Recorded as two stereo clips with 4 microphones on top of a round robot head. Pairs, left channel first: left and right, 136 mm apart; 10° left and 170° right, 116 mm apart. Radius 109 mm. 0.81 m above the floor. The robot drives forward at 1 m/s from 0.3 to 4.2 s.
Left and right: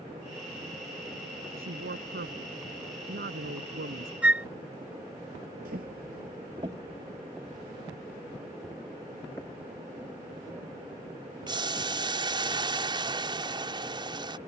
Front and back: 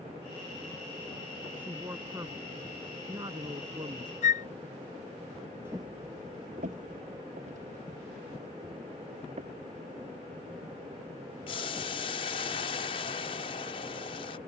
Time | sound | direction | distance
1.6 | a woman speaking | 90° right | ?
4.2 | a flute | 10° right | ?
5.7 | footsteps | 90° right | ?
11.5 | boiling | 35° right | ?